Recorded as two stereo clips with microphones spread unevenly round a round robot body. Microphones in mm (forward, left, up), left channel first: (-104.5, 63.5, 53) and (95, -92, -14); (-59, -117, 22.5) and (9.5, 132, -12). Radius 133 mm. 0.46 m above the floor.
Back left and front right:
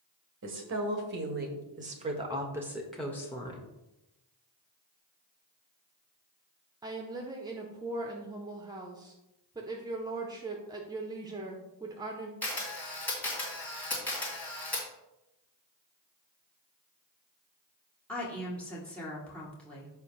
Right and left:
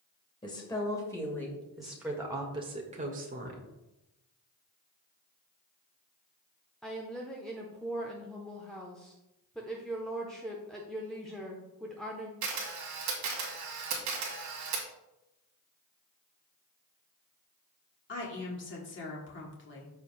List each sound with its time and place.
0.4 s a woman speaking: 30° right, 2.0 m; by 3.7 s 65° left, 1.3 m
6.8 s a woman speaking: 5° right, 0.8 m
12.4 s a camera shutter: 55° left, 2 m
18.1 s a woman speaking: 115° right, 1.5 m